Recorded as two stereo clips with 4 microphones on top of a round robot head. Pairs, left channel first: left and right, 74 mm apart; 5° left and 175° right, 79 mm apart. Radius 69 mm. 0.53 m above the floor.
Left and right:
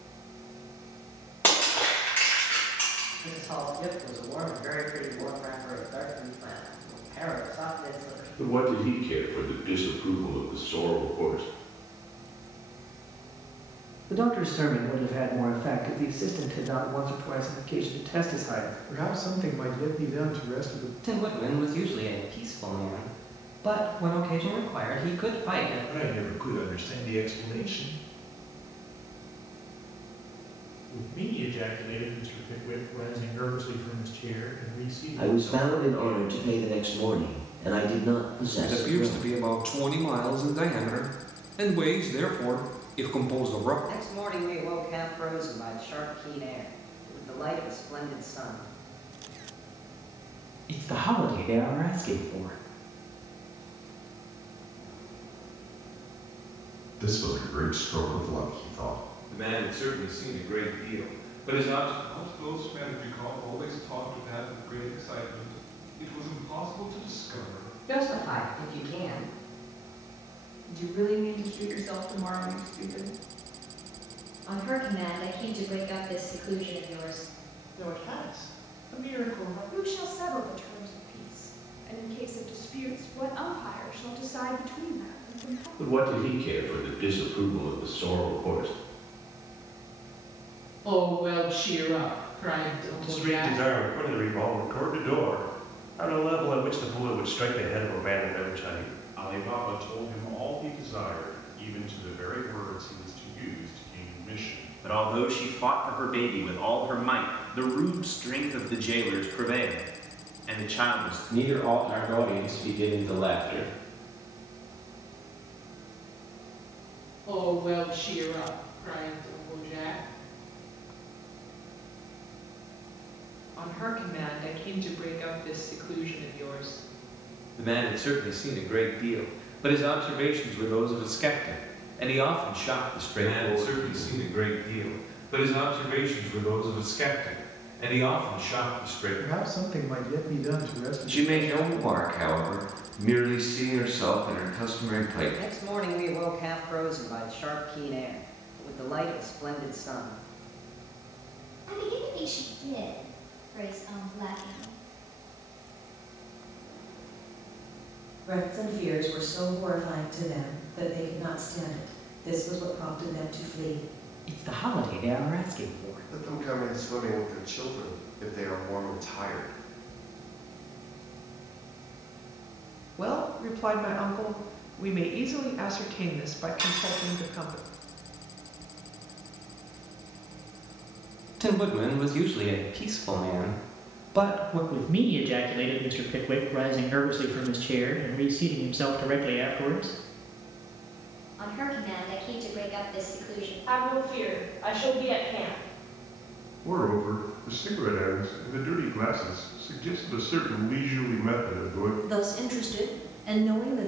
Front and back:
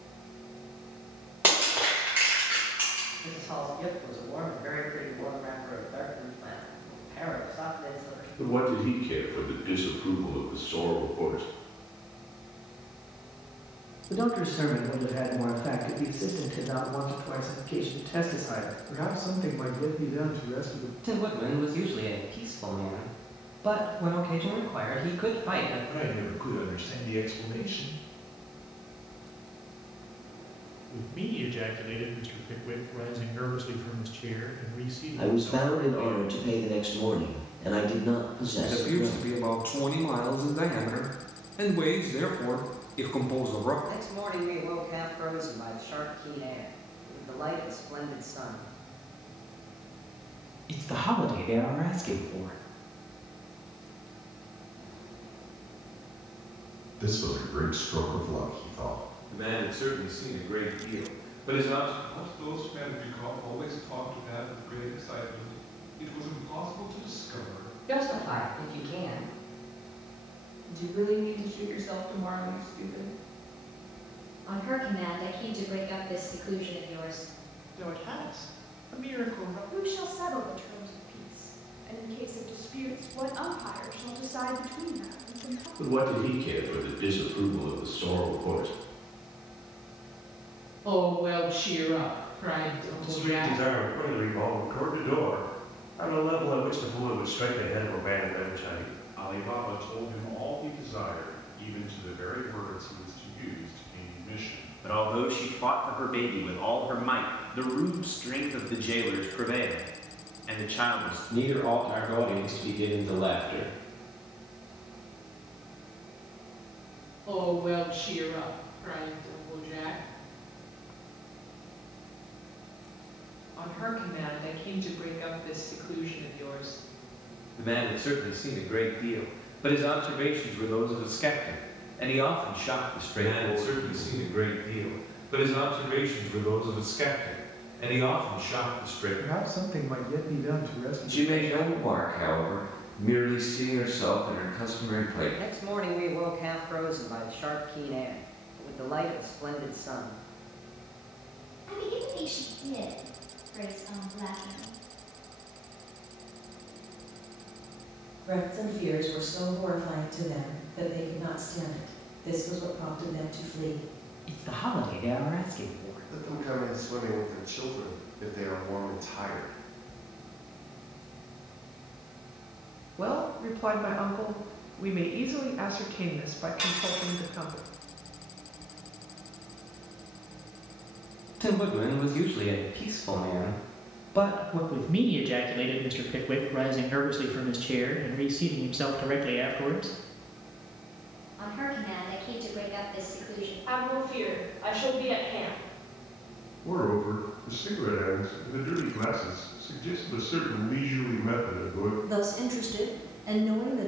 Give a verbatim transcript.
Pinsol's gift was a warm, very pretty warm wrapper of dark blue flannel, with a pair of soft knit slippers. But what did he care for the disapproval of the sorrel horse? The doctor's sermon would have had more effect if the assistant had not once or twice indicated to test his hire. Perhaps something might yet be done to rescue him. Tim Woodman was usually a peaceful man, but when occasion required, he could fight. I never could understand the explanation. With me, ejaculated Mister Pickwick, rising nervously from his chair and reseating. I was bound in honor to pay the next morning, and I did not possess. It appears to be about twenty miles in diameter, and weighs, therefore, if composed of rock. Next morning we awoke half frozen by the sharp, keen air, with the light of a splendid sun. It's the holiday they are asking for. This was a great stroke of luck, he thought. The man had certainly seen a great deal, but as not most of those men recall always talked of that with great excitement, it was impossible to discover. Justify it if you can. Do you really need to shoot yourself tomorrow, you stupid? On her command, I came to break up this seclusion of yours. George has. A miracle. Who shall settle the terms of peace? And in case of disputes, what umpire shall decide between them? But what did he care for the disapproval of the sorrel horse? Oh, well, cheer up, cried Uncle Street Jack. Desire front of the revolver toward the door, on a level at which the bullet would strike the head of a man of appetite. Ali Baba told him all he desired, even to the very words he was to use to gain admission. But although she fought for her baby with all her might, the rude strength of the jailers prevailed, and the child was... Neither ought our audience to be given to laughter. Oh, well, cheer up, cried Uncle Jack. On her command, I came to break up this seclusion of yours. The man had certainly seen a great deal, but his observations were those of a skeptic, and he often shocked the straightforward. The man had certainly seen a great deal, but his observations were those of a skeptic, and he often shocked the straightforward. Perhaps something might yet be done to rescue. She made no remark, however, merely seating herself in her customary place. Next morning we awoke half frozen by the sharp, keen air, with the light of a splendid sun. I begin to think she did, Grace um, laughing. Threats and fears were so horrifying to them that they could not stand it. This was what prompted them to flee. It's the holiday they are asking for. Let them come in swimming with their children if they are warm and tired. Well, replied my uncle, we may easily ascertain this by consulting the company. Tim Woodman was usually a peaceful man, but... What with me, ejaculated Mister Pickwick, rising nervously from his chair and reseating himself directly afterwards. On her command, I came to break up this seclusion. Have no fear, I shall be at hand. Moreover, the cigarette ends and the dirty glasses suggested a certain leisurely method of going. Thus interested, and knowing that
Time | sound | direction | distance
1.4 | crushing | 135° left | 1.6 m
3.2 | a man speaking | 100° right | 1.4 m
8.4 | a man speaking | 60° left | 1.9 m
14.1 | a man speaking | 35° right | 0.8 m
18.9 | a man speaking | 5° right | 0.9 m
21.0 | a man speaking | 160° right | 0.6 m
25.9 | a man speaking | 45° left | 0.8 m
30.9 | a man speaking | 100° left | 0.9 m
35.2 | a man speaking | 105° right | 1.0 m
38.6 | a man speaking | 25° left | 0.7 m
43.9 | a man speaking | 170° left | 0.8 m
50.7 | a woman speaking | 95° right | 0.7 m
57.0 | a man speaking | 135° left | 1.6 m
59.3 | a man speaking | 165° right | 1.4 m
62.0 | a man speaking | 90° right | 1.4 m
67.9 | a man speaking | 95° left | 1.7 m
70.7 | a woman speaking | 165° left | 1.2 m
74.5 | a woman speaking | 160° right | 1.9 m
77.8 | a woman speaking | 95° left | 0.9 m
79.7 | a woman speaking | 145° left | 0.8 m
85.8 | a man speaking | 170° left | 1.5 m
90.8 | a woman speaking | straight behind | 1.0 m
93.0 | a man speaking | 15° left | 1.0 m
99.2 | a man speaking | 10° right | 1.1 m
104.8 | a man speaking | 40° left | 0.7 m
111.3 | a man speaking | 160° right | 1.6 m
117.3 | a woman speaking | 135° left | 1.6 m
123.6 | a woman speaking | 40° left | 0.9 m
127.6 | a man speaking | 15° right | 0.7 m
133.2 | a man speaking | 135° left | 1.4 m
139.2 | a man speaking | 165° left | 0.7 m
141.1 | a man speaking | 15° right | 1.0 m
145.4 | a man speaking | 155° left | 0.6 m
151.7 | a woman speaking | 70° right | 1.3 m
158.3 | a woman speaking | 145° right | 1.4 m
164.3 | a woman speaking | 40° right | 0.6 m
166.1 | a man speaking | 170° left | 0.9 m
173.0 | a woman speaking | 175° left | 0.7 m
176.6 | cutlery clinking | 90° right | 0.8 m
181.4 | a man speaking | 15° right | 0.7 m
184.7 | a man speaking | 115° right | 0.6 m
191.4 | a woman speaking | 170° left | 1.2 m
193.7 | a woman speaking | 135° left | 1.8 m
196.7 | a man speaking | 35° right | 1.0 m
202.1 | a woman speaking | 170° right | 0.7 m